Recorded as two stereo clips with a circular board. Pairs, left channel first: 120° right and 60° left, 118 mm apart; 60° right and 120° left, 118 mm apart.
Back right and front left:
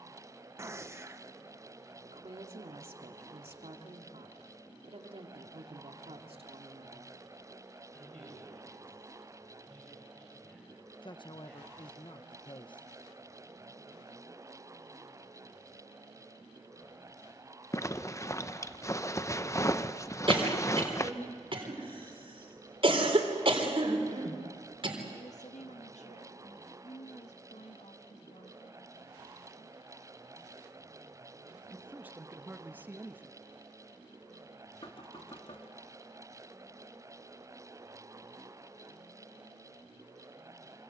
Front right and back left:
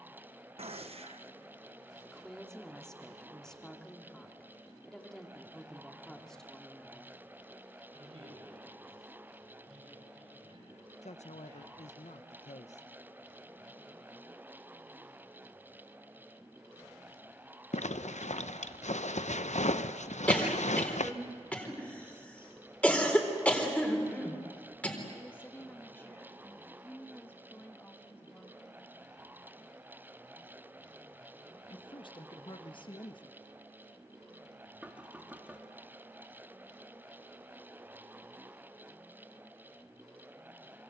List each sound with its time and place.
0.6 s a gunshot: 120° left, 0.9 m
2.0 s a woman speaking: 25° left, 2.5 m
7.9 s a man speaking: 160° left, 7.5 m
11.0 s a man speaking: 75° right, 0.5 m
17.7 s a zipper: 55° right, 0.6 m
20.3 s a cough: 20° left, 4 m
25.1 s a woman speaking: 135° right, 2 m
31.7 s a man speaking: 15° right, 1.3 m
34.8 s knocking: 160° right, 2.0 m